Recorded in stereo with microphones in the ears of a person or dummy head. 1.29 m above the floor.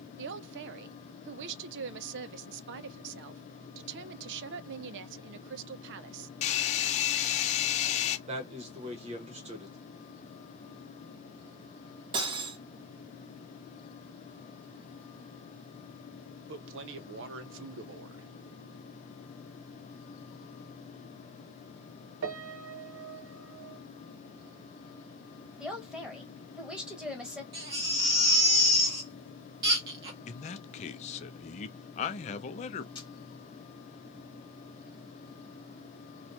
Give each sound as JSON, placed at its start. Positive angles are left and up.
{"t": 0.2, "sound": "a man speaking", "side_deg": -70, "distance_m": 0.5}
{"t": 6.4, "sound": "a hair dryer", "side_deg": 35, "distance_m": 0.7}
{"t": 8.3, "sound": "a man speaking", "side_deg": -30, "distance_m": 1.1}
{"t": 12.1, "sound": "cutlery clinking", "side_deg": -30, "distance_m": 0.5}
{"t": 16.5, "sound": "a man speaking", "side_deg": -75, "distance_m": 0.8}
{"t": 22.2, "sound": "a piano", "side_deg": -70, "distance_m": 0.9}
{"t": 25.6, "sound": "a man speaking", "side_deg": 0, "distance_m": 1.4}
{"t": 27.5, "sound": "a baby crying", "side_deg": -20, "distance_m": 0.5}
{"t": 30.3, "sound": "a man speaking", "side_deg": 35, "distance_m": 0.6}
{"t": 33.0, "sound": "a camera shutter", "side_deg": 30, "distance_m": 1.0}